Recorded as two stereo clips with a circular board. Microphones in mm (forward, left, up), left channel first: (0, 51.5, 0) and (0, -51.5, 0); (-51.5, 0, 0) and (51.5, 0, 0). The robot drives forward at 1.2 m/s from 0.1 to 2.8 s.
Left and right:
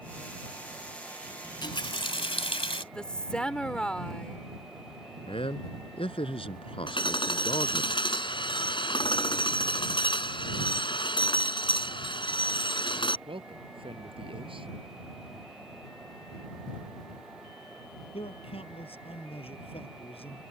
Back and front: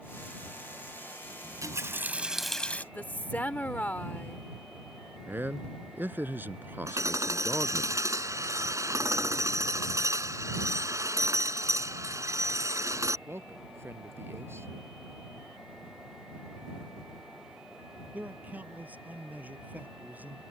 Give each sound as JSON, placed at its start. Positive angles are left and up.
{"t": 1.4, "sound": "a running tap", "azimuth_deg": 50}
{"t": 2.9, "sound": "a woman speaking", "azimuth_deg": 150}
{"t": 5.3, "sound": "a man speaking", "azimuth_deg": 70}
{"t": 6.9, "sound": "hammering", "azimuth_deg": 60}
{"t": 13.3, "sound": "a woman speaking", "azimuth_deg": -65}
{"t": 18.1, "sound": "a man speaking", "azimuth_deg": 75}